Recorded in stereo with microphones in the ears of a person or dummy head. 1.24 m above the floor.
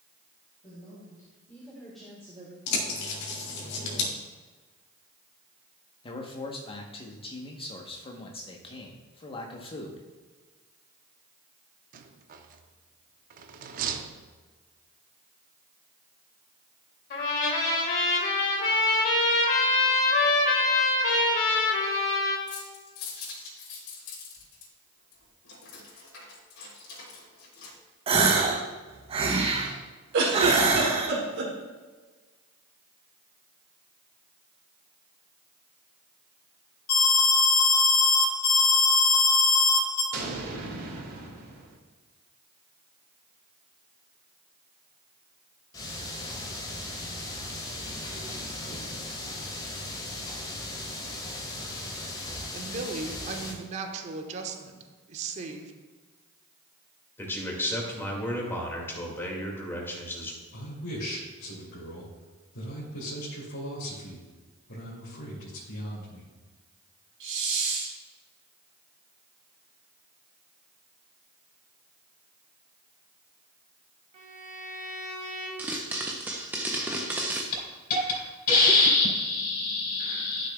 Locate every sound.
0.6 s a woman speaking: 25° left (ahead or behind), 3 m; by 2.6 s 45° right (ahead or behind), 0.7 m
2.7 s a bird: 65° left (ahead or behind), 2 m
6.0 s a man speaking: 30° left (ahead or behind), 1.0 m
11.9 s a rattle: 45° right (ahead or behind), 0.6 m
17.1 s a trumpet: 50° left (ahead or behind), 1.6 m
22.5 s keys jangling: 80° left, 3 m
28.1 s a gasp: 30° right (ahead or behind), 0.8 m
30.1 s a giggle: 60° right (ahead or behind), 1.6 m
36.9 s an alarm: 45° left (ahead or behind), 2 m
40.1 s an explosion: 50° right (ahead or behind), 2.0 m
45.7 s ticking: 25° left (ahead or behind), 1.9 m
52.5 s a woman speaking: 40° right (ahead or behind), 1.1 m
57.2 s a man speaking: 15° left (ahead or behind), 2 m
60.5 s a man speaking: 75° left (ahead or behind), 2.5 m
67.2 s a hiss: 65° right (ahead or behind), 3 m
74.1 s a violin: 35° right (ahead or behind), 1.4 m
75.6 s a pop: 5° right (ahead or behind), 0.6 m
77.5 s a hiss: 55° left (ahead or behind), 3.5 m